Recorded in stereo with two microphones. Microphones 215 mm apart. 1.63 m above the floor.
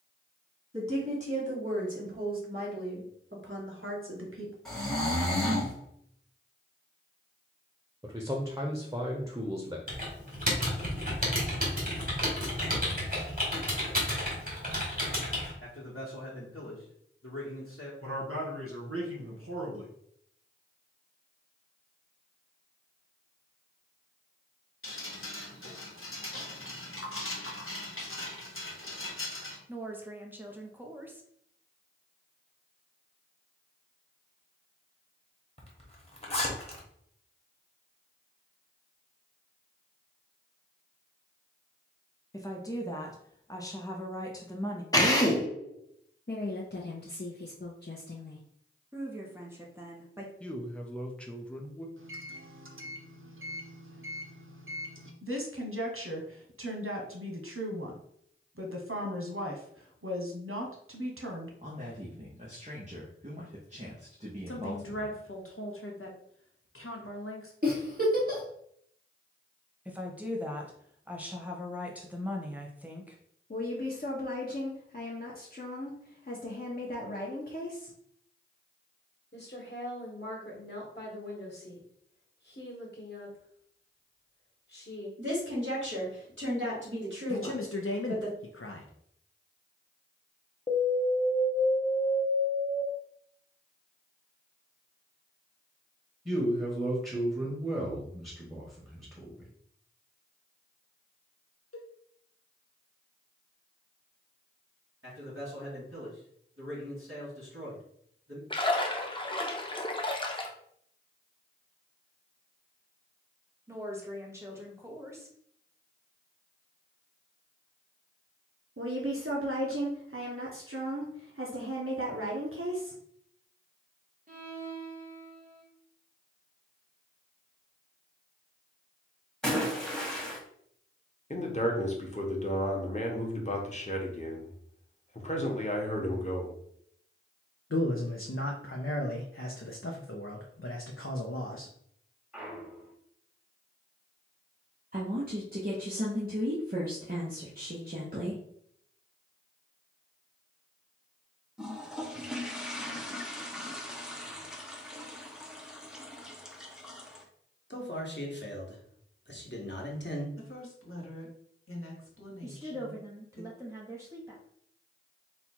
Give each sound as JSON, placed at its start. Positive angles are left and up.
{"t": 0.7, "sound": "a woman speaking", "side_deg": -30, "distance_m": 2.5}
{"t": 4.7, "sound": "snoring", "side_deg": 5, "distance_m": 1.3}
{"t": 8.0, "sound": "a man speaking", "side_deg": -15, "distance_m": 0.6}
{"t": 9.9, "sound": "typing on a keyboard", "side_deg": -40, "distance_m": 1.6}
{"t": 15.6, "sound": "a man speaking", "side_deg": 80, "distance_m": 1.2}
{"t": 18.0, "sound": "a man speaking", "side_deg": -75, "distance_m": 1.8}
{"t": 24.8, "sound": "dripping", "side_deg": 70, "distance_m": 1.1}
{"t": 29.7, "sound": "a woman speaking", "side_deg": -10, "distance_m": 0.8}
{"t": 35.6, "sound": "a zipper", "side_deg": 30, "distance_m": 1.1}
{"t": 42.3, "sound": "a woman speaking", "side_deg": 15, "distance_m": 0.6}
{"t": 44.9, "sound": "a drill", "side_deg": 15, "distance_m": 0.8}
{"t": 46.3, "sound": "a woman speaking", "side_deg": 50, "distance_m": 0.7}
{"t": 48.9, "sound": "a woman speaking", "side_deg": -10, "distance_m": 0.8}
{"t": 50.4, "sound": "a man speaking", "side_deg": 5, "distance_m": 0.6}
{"t": 52.0, "sound": "a microwave", "side_deg": -65, "distance_m": 0.6}
{"t": 55.2, "sound": "a woman speaking", "side_deg": -75, "distance_m": 0.9}
{"t": 61.6, "sound": "a man speaking", "side_deg": -35, "distance_m": 0.8}
{"t": 64.5, "sound": "a woman speaking", "side_deg": 75, "distance_m": 1.0}
{"t": 67.6, "sound": "a giggle", "side_deg": -40, "distance_m": 1.7}
{"t": 69.8, "sound": "a woman speaking", "side_deg": -5, "distance_m": 0.8}
{"t": 73.5, "sound": "a woman speaking", "side_deg": 40, "distance_m": 0.7}
{"t": 79.3, "sound": "a woman speaking", "side_deg": 45, "distance_m": 1.2}
{"t": 85.2, "sound": "a woman speaking", "side_deg": -60, "distance_m": 2.5}
{"t": 87.3, "sound": "a man speaking", "side_deg": 75, "distance_m": 0.6}
{"t": 90.7, "sound": "an alarm", "side_deg": 25, "distance_m": 0.7}
{"t": 96.2, "sound": "a man speaking", "side_deg": -15, "distance_m": 1.5}
{"t": 101.7, "sound": "a cowbell", "side_deg": 85, "distance_m": 0.6}
{"t": 105.0, "sound": "a man speaking", "side_deg": -65, "distance_m": 2.0}
{"t": 108.5, "sound": "a splash", "side_deg": 25, "distance_m": 0.6}
{"t": 113.7, "sound": "a woman speaking", "side_deg": -10, "distance_m": 1.2}
{"t": 118.8, "sound": "a woman speaking", "side_deg": -70, "distance_m": 0.8}
{"t": 124.3, "sound": "a violin", "side_deg": -40, "distance_m": 1.1}
{"t": 129.4, "sound": "a splash", "side_deg": 5, "distance_m": 1.2}
{"t": 131.3, "sound": "a man speaking", "side_deg": 30, "distance_m": 0.9}
{"t": 137.7, "sound": "a man speaking", "side_deg": 70, "distance_m": 0.6}
{"t": 142.3, "sound": "a clunk", "side_deg": -5, "distance_m": 1.3}
{"t": 144.9, "sound": "a woman speaking", "side_deg": -40, "distance_m": 0.9}
{"t": 151.6, "sound": "a toilet flushing", "side_deg": -5, "distance_m": 0.6}
{"t": 157.7, "sound": "a man speaking", "side_deg": 55, "distance_m": 1.1}
{"t": 160.4, "sound": "a woman speaking", "side_deg": 70, "distance_m": 1.4}
{"t": 162.4, "sound": "a woman speaking", "side_deg": -15, "distance_m": 0.8}